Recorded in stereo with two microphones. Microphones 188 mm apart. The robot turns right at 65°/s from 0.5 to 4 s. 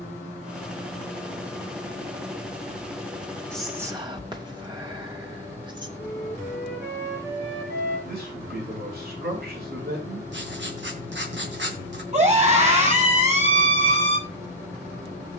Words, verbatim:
Suburbs. This would be the most scrumptious event.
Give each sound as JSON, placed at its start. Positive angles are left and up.
{"t": 3.5, "sound": "whispering", "azimuth_deg": 175, "distance_m": 2.5}
{"t": 6.0, "sound": "a flute", "side_deg": -70, "distance_m": 6.5}
{"t": 8.1, "sound": "a man speaking", "side_deg": -60, "distance_m": 9.0}
{"t": 10.3, "sound": "writing", "side_deg": -70, "distance_m": 2.5}
{"t": 12.1, "sound": "a scream", "side_deg": -35, "distance_m": 6.0}